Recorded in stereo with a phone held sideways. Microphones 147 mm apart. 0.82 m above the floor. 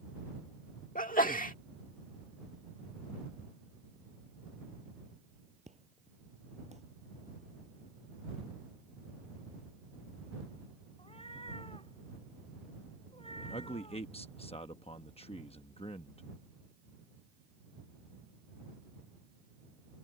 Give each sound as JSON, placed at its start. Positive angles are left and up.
{"t": 0.9, "sound": "a sneeze", "side_deg": 70}
{"t": 5.7, "sound": "an explosion", "side_deg": -50}
{"t": 11.0, "sound": "a cat meowing", "side_deg": 40}
{"t": 13.4, "sound": "a man speaking", "side_deg": 40}